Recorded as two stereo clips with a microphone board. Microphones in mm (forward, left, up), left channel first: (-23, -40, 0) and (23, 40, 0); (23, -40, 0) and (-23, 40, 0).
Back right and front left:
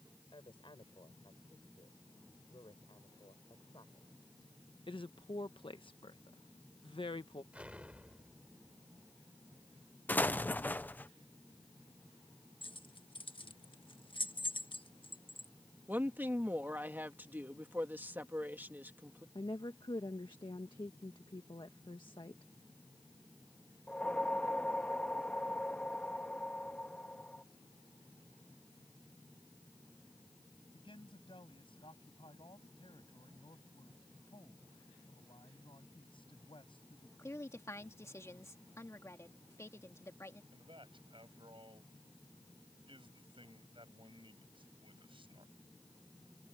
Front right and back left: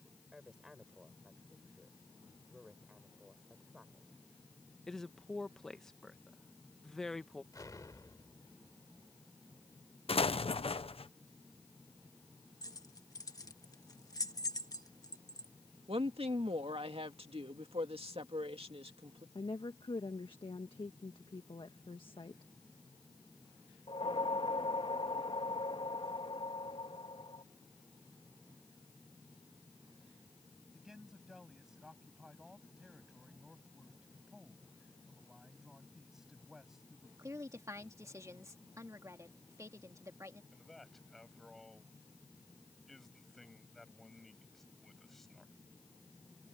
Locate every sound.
0.3 s a woman speaking: 155° right
4.9 s a woman speaking: 145° right
7.5 s an explosion: 15° right
10.1 s an explosion: 50° right
12.6 s keys jangling: 105° right
15.9 s a woman speaking: 130° left
19.4 s a woman speaking: 85° right
23.9 s a whoosh: 45° right
30.7 s a man speaking: 155° right
37.2 s a woman speaking: straight behind
40.5 s a man speaking: 30° left